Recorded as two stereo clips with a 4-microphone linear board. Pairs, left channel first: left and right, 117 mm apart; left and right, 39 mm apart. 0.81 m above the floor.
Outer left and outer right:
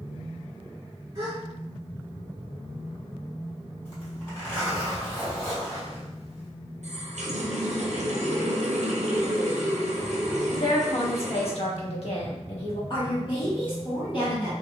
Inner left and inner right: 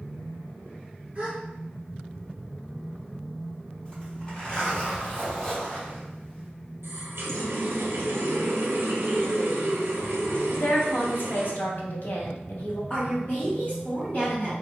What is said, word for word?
Their phone is face darkened again, and he will. Are your babies born down in that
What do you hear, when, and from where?
1.1 s a gasp: 35° right (ahead or behind), 1.4 m
3.9 s a zipper: 25° left (ahead or behind), 2.0 m
6.8 s a running tap: 75° right (ahead or behind), 0.5 m
10.5 s a woman speaking: 60° left (ahead or behind), 0.8 m
12.9 s a woman speaking: 50° left (ahead or behind), 1.7 m